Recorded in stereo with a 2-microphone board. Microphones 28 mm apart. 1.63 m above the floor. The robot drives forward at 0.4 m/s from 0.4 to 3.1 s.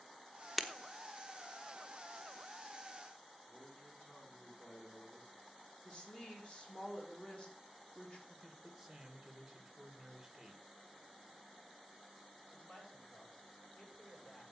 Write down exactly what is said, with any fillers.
The sleeves, small at the wrist, birch crooked foot sand to this extraordinary state.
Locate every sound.
0.6 s breaking glass: 5° left (ahead or behind), 1.1 m
3.5 s a man speaking: 70° left (ahead or behind), 6 m
5.8 s a woman speaking: 35° left (ahead or behind), 2.5 m
8.3 s a man speaking: 5° right (ahead or behind), 1.7 m
12.5 s a man speaking: 75° left (ahead or behind), 8 m